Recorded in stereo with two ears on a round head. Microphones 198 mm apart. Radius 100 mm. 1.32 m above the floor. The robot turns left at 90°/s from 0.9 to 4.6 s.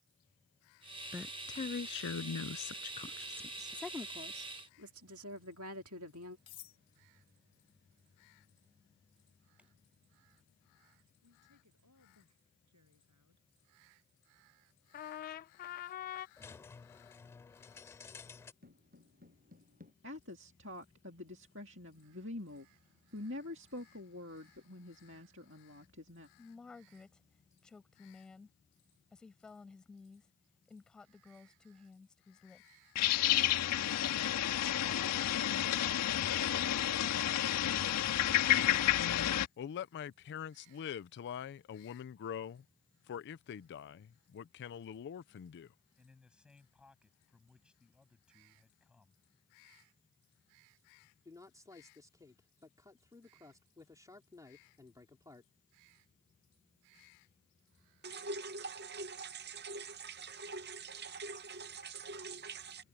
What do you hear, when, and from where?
1.1 s a woman speaking: 165° right; by 3.8 s 45° right
3.7 s a woman speaking: 10° left; by 6.4 s 65° right
6.5 s cutlery clinking: 25° left (ahead or behind)
9.6 s chewing: 5° right (ahead or behind)
11.2 s a woman speaking: 90° right
14.9 s a trumpet: 40° left (ahead or behind)
16.4 s a squeak: 10° left (ahead or behind)
18.6 s footsteps: 45° right (ahead or behind); by 19.9 s 40° right (ahead or behind)
20.0 s a woman speaking: 55° right (ahead or behind)
26.4 s a woman speaking: 5° left (ahead or behind)
33.0 s a bird: 85° left
39.6 s a man speaking: 55° left (ahead or behind)
46.0 s a man speaking: 5° right (ahead or behind)
51.2 s a man speaking: 15° right (ahead or behind)
58.0 s dripping: 50° right (ahead or behind)